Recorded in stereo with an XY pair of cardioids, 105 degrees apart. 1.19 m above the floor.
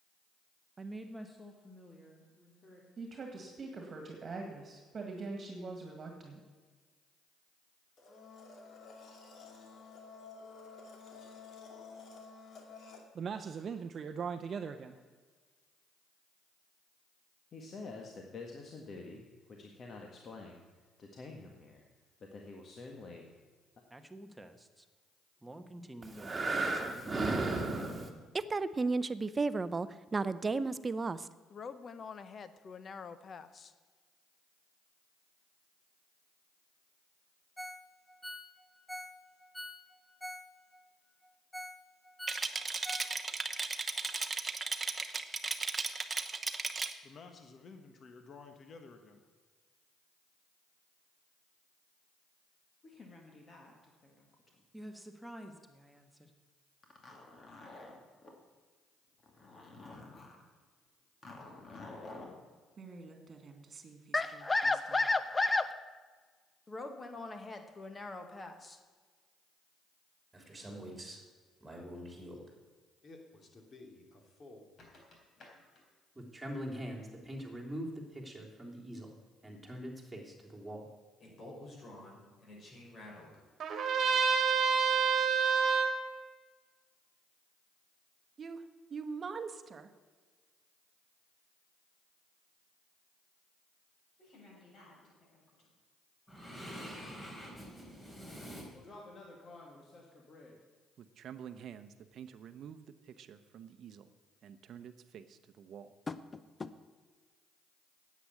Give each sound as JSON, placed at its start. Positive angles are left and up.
{"t": 0.8, "sound": "a woman speaking", "azimuth_deg": -30, "distance_m": 0.8}
{"t": 3.0, "sound": "a woman speaking", "azimuth_deg": -40, "distance_m": 1.9}
{"t": 8.0, "sound": "a blender", "azimuth_deg": 55, "distance_m": 2.5}
{"t": 13.2, "sound": "a man speaking", "azimuth_deg": -50, "distance_m": 0.6}
{"t": 17.5, "sound": "a man speaking", "azimuth_deg": 45, "distance_m": 1.5}
{"t": 23.9, "sound": "a man speaking", "azimuth_deg": -10, "distance_m": 1.1}
{"t": 26.0, "sound": "breathing", "azimuth_deg": -25, "distance_m": 1.9}
{"t": 28.4, "sound": "a woman speaking", "azimuth_deg": -30, "distance_m": 0.6}
{"t": 31.5, "sound": "a woman speaking", "azimuth_deg": 40, "distance_m": 0.9}
{"t": 37.6, "sound": "a ringtone", "azimuth_deg": 5, "distance_m": 1.1}
{"t": 42.3, "sound": "a rattle", "azimuth_deg": -25, "distance_m": 0.9}
{"t": 47.0, "sound": "a man speaking", "azimuth_deg": 45, "distance_m": 1.3}
{"t": 52.8, "sound": "a woman speaking", "azimuth_deg": 35, "distance_m": 1.9}
{"t": 54.7, "sound": "a woman speaking", "azimuth_deg": -5, "distance_m": 1.4}
{"t": 56.8, "sound": "a zipper", "azimuth_deg": 35, "distance_m": 2.5}
{"t": 62.8, "sound": "a woman speaking", "azimuth_deg": -40, "distance_m": 2.0}
{"t": 64.1, "sound": "a scream", "azimuth_deg": 15, "distance_m": 0.9}
{"t": 66.7, "sound": "a woman speaking", "azimuth_deg": 20, "distance_m": 1.7}
{"t": 70.3, "sound": "a man speaking", "azimuth_deg": -15, "distance_m": 3.5}
{"t": 73.0, "sound": "a man speaking", "azimuth_deg": 35, "distance_m": 3.0}
{"t": 74.8, "sound": "a squeak", "azimuth_deg": 50, "distance_m": 3.5}
{"t": 76.2, "sound": "a man speaking", "azimuth_deg": -10, "distance_m": 3.5}
{"t": 81.2, "sound": "a man speaking", "azimuth_deg": 45, "distance_m": 6.0}
{"t": 83.6, "sound": "a trumpet", "azimuth_deg": -55, "distance_m": 1.4}
{"t": 88.4, "sound": "a woman speaking", "azimuth_deg": -40, "distance_m": 1.0}
{"t": 94.2, "sound": "a woman speaking", "azimuth_deg": 55, "distance_m": 7.0}
{"t": 96.3, "sound": "breathing", "azimuth_deg": 20, "distance_m": 4.0}
{"t": 98.7, "sound": "a man speaking", "azimuth_deg": 45, "distance_m": 2.5}
{"t": 101.0, "sound": "a man speaking", "azimuth_deg": -60, "distance_m": 0.7}
{"t": 106.1, "sound": "tapping", "azimuth_deg": 25, "distance_m": 0.6}